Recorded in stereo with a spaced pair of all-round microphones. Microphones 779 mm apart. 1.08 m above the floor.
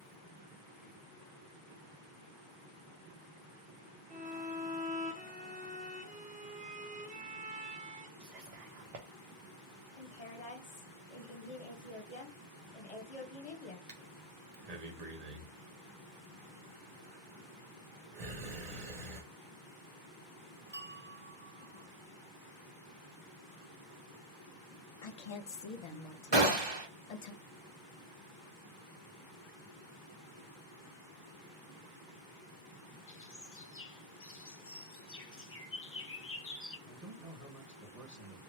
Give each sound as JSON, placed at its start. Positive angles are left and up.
{"t": 4.1, "sound": "a violin", "side_deg": -10, "distance_m": 0.5}
{"t": 8.2, "sound": "whispering", "side_deg": -65, "distance_m": 0.6}
{"t": 10.0, "sound": "a woman speaking", "side_deg": 50, "distance_m": 0.9}
{"t": 13.9, "sound": "breathing", "side_deg": -55, "distance_m": 0.9}
{"t": 20.7, "sound": "a bell", "side_deg": -15, "distance_m": 0.5}
{"t": 25.0, "sound": "a woman speaking", "side_deg": 55, "distance_m": 0.8}
{"t": 26.3, "sound": "a gunshot", "side_deg": -35, "distance_m": 0.8}
{"t": 33.1, "sound": "a bird", "side_deg": 20, "distance_m": 0.5}
{"t": 36.9, "sound": "a man speaking", "side_deg": -30, "distance_m": 1.7}